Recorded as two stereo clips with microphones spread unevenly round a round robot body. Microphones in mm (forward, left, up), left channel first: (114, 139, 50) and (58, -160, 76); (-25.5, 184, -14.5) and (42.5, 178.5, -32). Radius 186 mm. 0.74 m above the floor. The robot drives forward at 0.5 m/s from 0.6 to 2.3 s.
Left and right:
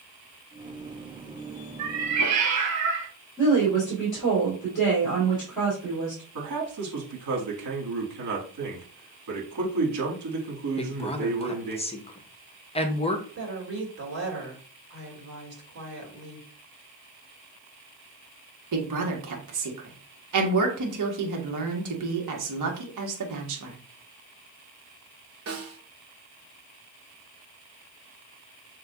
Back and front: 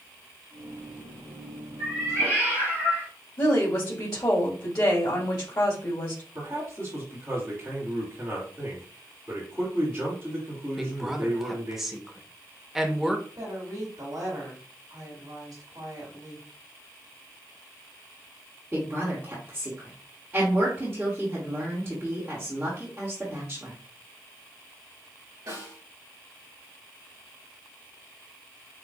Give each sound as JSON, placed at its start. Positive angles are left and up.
{"t": 1.8, "sound": "a cat meowing", "azimuth_deg": -115, "distance_m": 0.6}
{"t": 3.4, "sound": "a woman speaking", "azimuth_deg": 160, "distance_m": 3.0}
{"t": 6.3, "sound": "a man speaking", "azimuth_deg": -75, "distance_m": 2.0}
{"t": 10.8, "sound": "a woman speaking", "azimuth_deg": 45, "distance_m": 0.8}
{"t": 13.3, "sound": "a woman speaking", "azimuth_deg": -60, "distance_m": 2.5}
{"t": 18.7, "sound": "a woman speaking", "azimuth_deg": -80, "distance_m": 1.4}
{"t": 25.5, "sound": "a snare drum", "azimuth_deg": -60, "distance_m": 1.6}